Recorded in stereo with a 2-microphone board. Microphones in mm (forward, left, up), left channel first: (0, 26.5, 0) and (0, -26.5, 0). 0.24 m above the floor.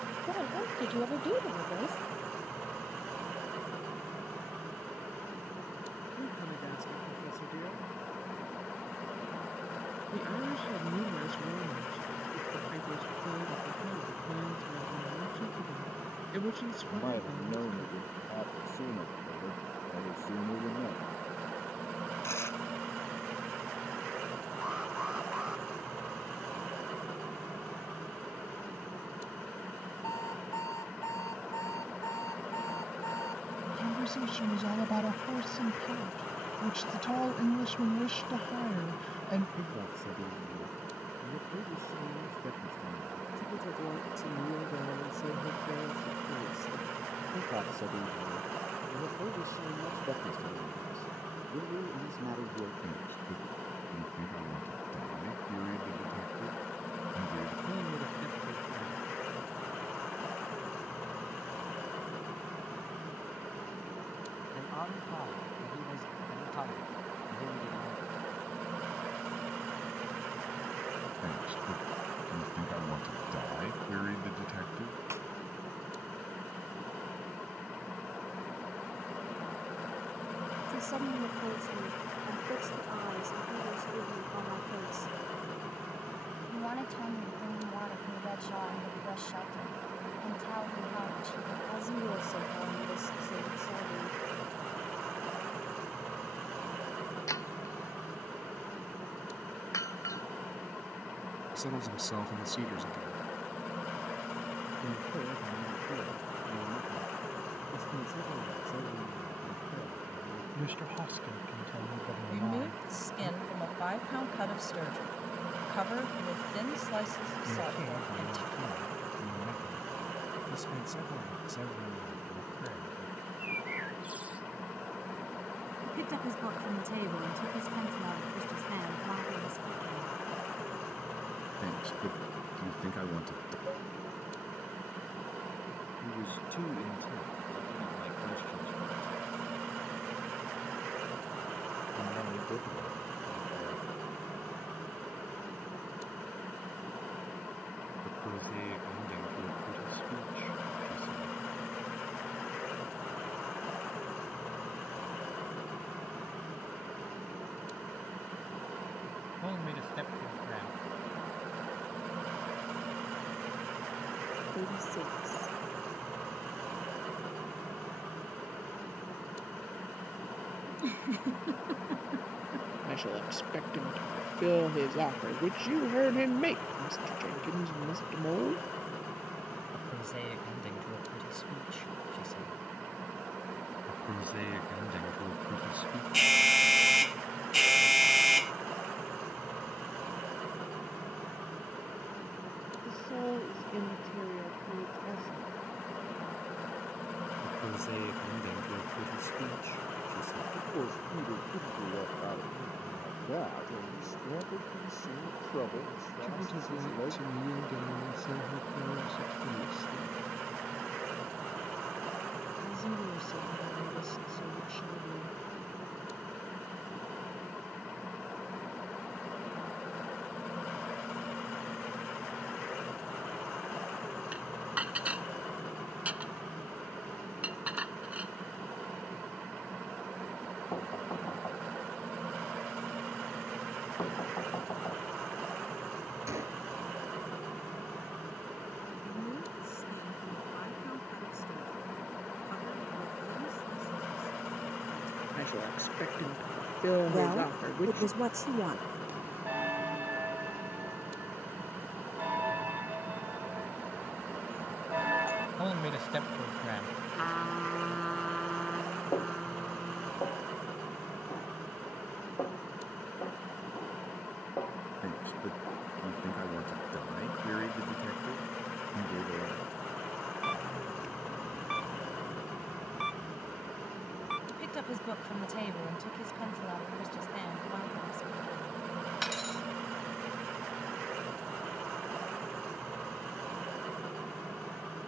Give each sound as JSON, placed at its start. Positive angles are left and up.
{"t": 0.3, "sound": "a woman speaking", "side_deg": -10}
{"t": 6.2, "sound": "a man speaking", "side_deg": 70}
{"t": 10.1, "sound": "a woman speaking", "side_deg": 0}
{"t": 16.9, "sound": "a man speaking", "side_deg": 60}
{"t": 22.2, "sound": "tearing paper", "side_deg": 55}
{"t": 24.6, "sound": "an alarm", "side_deg": -20}
{"t": 30.0, "sound": "an alarm clock", "side_deg": 85}
{"t": 33.6, "sound": "a woman speaking", "side_deg": 10}
{"t": 39.5, "sound": "a man speaking", "side_deg": -70}
{"t": 43.4, "sound": "a woman speaking", "side_deg": 80}
{"t": 47.3, "sound": "a man speaking", "side_deg": -80}
{"t": 52.8, "sound": "a man speaking", "side_deg": 45}
{"t": 57.7, "sound": "a man speaking", "side_deg": 30}
{"t": 64.5, "sound": "a man speaking", "side_deg": 15}
{"t": 71.2, "sound": "a man speaking", "side_deg": -25}
{"t": 75.1, "sound": "a snare drum", "side_deg": -55}
{"t": 80.7, "sound": "a woman speaking", "side_deg": -70}
{"t": 86.5, "sound": "a woman speaking", "side_deg": 20}
{"t": 91.7, "sound": "a woman speaking", "side_deg": 55}
{"t": 97.3, "sound": "breaking glass", "side_deg": 80}
{"t": 101.5, "sound": "a man speaking", "side_deg": 0}
{"t": 104.8, "sound": "a man speaking", "side_deg": 65}
{"t": 110.5, "sound": "a man speaking", "side_deg": -35}
{"t": 112.3, "sound": "a woman speaking", "side_deg": 5}
{"t": 117.5, "sound": "a man speaking", "side_deg": 0}
{"t": 123.2, "sound": "a bird", "side_deg": -25}
{"t": 125.8, "sound": "a woman speaking", "side_deg": -50}
{"t": 131.6, "sound": "a man speaking", "side_deg": 15}
{"t": 133.7, "sound": "a cowbell", "side_deg": -15}
{"t": 136.0, "sound": "a man speaking", "side_deg": 35}
{"t": 141.9, "sound": "a man speaking", "side_deg": 60}
{"t": 148.0, "sound": "a man speaking", "side_deg": 30}
{"t": 159.4, "sound": "a man speaking", "side_deg": -25}
{"t": 164.5, "sound": "a woman speaking", "side_deg": 80}
{"t": 170.7, "sound": "a giggle", "side_deg": -45}
{"t": 172.9, "sound": "a woman speaking", "side_deg": -5}
{"t": 179.7, "sound": "a man speaking", "side_deg": 15}
{"t": 183.9, "sound": "a man speaking", "side_deg": -30}
{"t": 186.1, "sound": "an alarm", "side_deg": -5}
{"t": 192.7, "sound": "a woman speaking", "side_deg": 15}
{"t": 197.4, "sound": "a man speaking", "side_deg": 60}
{"t": 200.5, "sound": "a man speaking", "side_deg": 75}
{"t": 206.2, "sound": "a woman speaking", "side_deg": -10}
{"t": 212.6, "sound": "a woman speaking", "side_deg": 10}
{"t": 224.3, "sound": "dishes clattering", "side_deg": -30}
{"t": 230.7, "sound": "knocking", "side_deg": 80}
{"t": 236.3, "sound": "a gunshot", "side_deg": -70}
{"t": 239.0, "sound": "a woman speaking", "side_deg": 55}
{"t": 245.3, "sound": "a woman speaking", "side_deg": 50}
{"t": 247.1, "sound": "a woman speaking", "side_deg": -70}
{"t": 249.1, "sound": "a bell", "side_deg": -40}
{"t": 255.6, "sound": "a man speaking", "side_deg": -5}
{"t": 257.1, "sound": "a trumpet", "side_deg": 15}
{"t": 259.1, "sound": "a snare drum", "side_deg": 60}
{"t": 265.0, "sound": "a man speaking", "side_deg": 40}
{"t": 270.4, "sound": "a camera shutter", "side_deg": -5}
{"t": 274.5, "sound": "a woman speaking", "side_deg": 15}
{"t": 279.2, "sound": "cutlery clinking", "side_deg": 0}